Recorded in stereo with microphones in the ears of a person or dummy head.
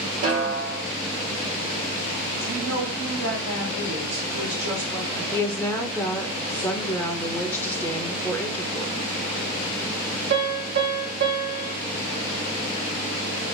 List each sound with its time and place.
0.2 s a snare drum: 35° right (ahead or behind), 1.6 m
2.4 s a woman speaking: 55° right (ahead or behind), 1.5 m
5.3 s a woman speaking: 10° left (ahead or behind), 0.6 m
10.3 s a piano: 45° right (ahead or behind), 1.3 m